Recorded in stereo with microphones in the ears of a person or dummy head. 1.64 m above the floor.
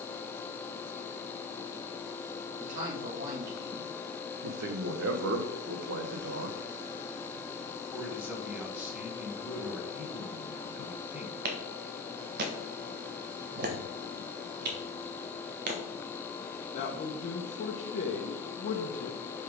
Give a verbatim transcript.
Time for blanking. You think whatever, replied the dog. Or it is something outstanding, good, or evil, don't think. That will do for today, wouldn't it?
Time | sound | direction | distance
2.6 | a man speaking | 65° right (ahead or behind) | 3 m
4.4 | a man speaking | 55° right (ahead or behind) | 1.0 m
7.9 | a man speaking | 5° right (ahead or behind) | 1.5 m
11.4 | a clap | 50° right (ahead or behind) | 1.2 m
16.7 | a man speaking | 45° left (ahead or behind) | 1.0 m